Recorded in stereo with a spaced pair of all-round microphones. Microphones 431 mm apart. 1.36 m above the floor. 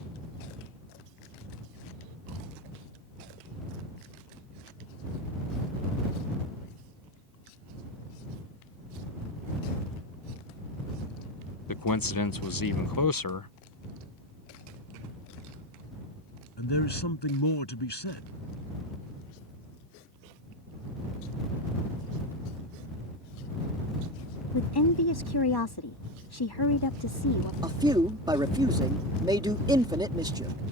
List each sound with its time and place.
11.7 s a man speaking: 55° left (ahead or behind)
16.6 s a man speaking: 90° left
24.5 s a woman speaking: 70° left (ahead or behind)
27.6 s a man speaking: 10° right (ahead or behind)